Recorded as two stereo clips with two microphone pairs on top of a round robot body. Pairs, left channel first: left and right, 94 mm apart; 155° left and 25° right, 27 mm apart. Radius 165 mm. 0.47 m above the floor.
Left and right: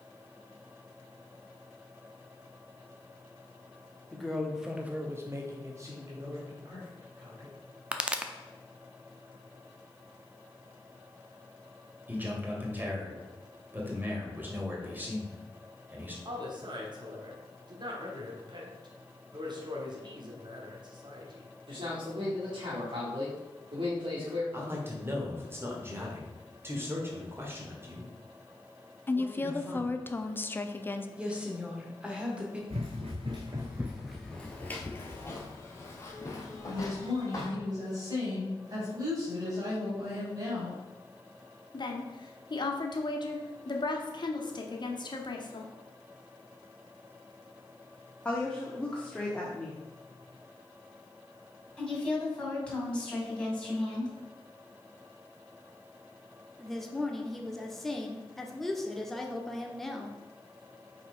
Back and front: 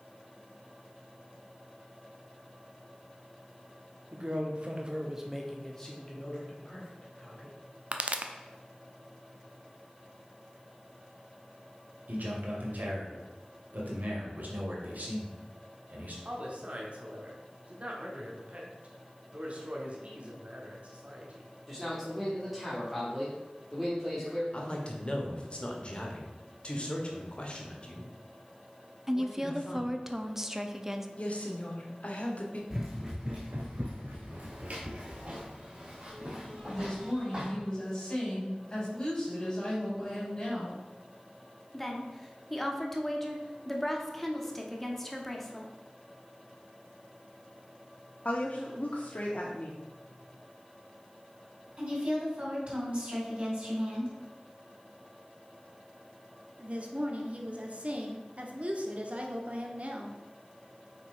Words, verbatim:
The girl in front of her was making it seem in order to perfect Conrad. He jumped up in terror, but the mare was nowhere to be seen, and he... All this science, however, did not render him dependent, nor destroy his ease of manner in society. Just now it's the wind in the tower, probably. The wind plays queer. I'd like to know if it's not jabbing. Too searching a question at you. And you feel the forward tone strike against... Yes, Signor. I have the big... This morning he was as sane, as lucid as I hope I am now. Then he offered to wager the brass candlestick against her bracelet. Alyosha, look straight at me. And you feel the forward tone strike against your hand. This morning he was as sane, as lucid as I hope I am now.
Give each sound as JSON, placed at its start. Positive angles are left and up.
{"t": 4.1, "sound": "a man speaking", "azimuth_deg": 10, "distance_m": 1.5}
{"t": 7.9, "sound": "a pop", "azimuth_deg": -10, "distance_m": 0.8}
{"t": 12.1, "sound": "a man speaking", "azimuth_deg": -20, "distance_m": 2.0}
{"t": 16.2, "sound": "a woman speaking", "azimuth_deg": -60, "distance_m": 1.5}
{"t": 21.7, "sound": "a man speaking", "azimuth_deg": -115, "distance_m": 1.6}
{"t": 24.5, "sound": "a man speaking", "azimuth_deg": -155, "distance_m": 1.7}
{"t": 29.1, "sound": "a woman speaking", "azimuth_deg": 45, "distance_m": 0.8}
{"t": 31.2, "sound": "a woman speaking", "azimuth_deg": -170, "distance_m": 1.6}
{"t": 32.7, "sound": "running footsteps", "azimuth_deg": -105, "distance_m": 0.7}
{"t": 36.6, "sound": "a woman speaking", "azimuth_deg": -140, "distance_m": 3.5}
{"t": 41.7, "sound": "a woman speaking", "azimuth_deg": 75, "distance_m": 1.4}
{"t": 48.2, "sound": "a woman speaking", "azimuth_deg": 160, "distance_m": 1.0}
{"t": 51.8, "sound": "a woman speaking", "azimuth_deg": 15, "distance_m": 3.0}
{"t": 56.6, "sound": "a woman speaking", "azimuth_deg": 5, "distance_m": 1.3}